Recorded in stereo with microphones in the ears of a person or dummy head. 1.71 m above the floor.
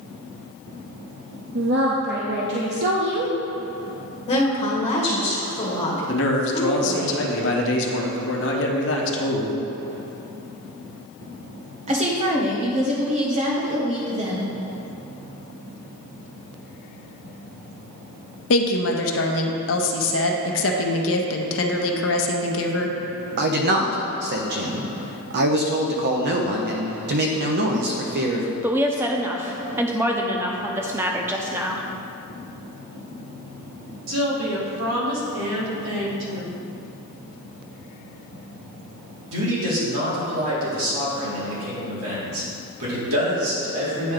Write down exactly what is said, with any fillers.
Love bright red drinks, don't you? Then upon Latch's prologue. The nerves drawn so tightly by the day's work were not yet relaxed wholly. I say Friday because it will be exactly a week then. Thank you, Mother's darling, Elsie said, accepting the gift and tenderly caressing the giver. I did not, said Jim. I was told to call no one and to make no noise for fear of... But we have said enough, and more than enough on this matter just now. Sylvia promised and thanked him. Duty does not apply to the sovereign in the King of Events, but it does to every man.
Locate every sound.
1.6 s a woman speaking: 55° right (ahead or behind), 0.7 m
4.3 s a woman speaking: 30° left (ahead or behind), 1.7 m
6.1 s a man speaking: 65° left (ahead or behind), 1.0 m
11.9 s a woman speaking: 40° right (ahead or behind), 1.0 m
18.5 s a woman speaking: 70° left (ahead or behind), 0.7 m
23.4 s a man speaking: 65° right (ahead or behind), 0.8 m
28.6 s a woman speaking: 10° right (ahead or behind), 0.6 m
34.1 s a woman speaking: 80° right, 1.9 m
39.3 s a man speaking: 80° right, 2 m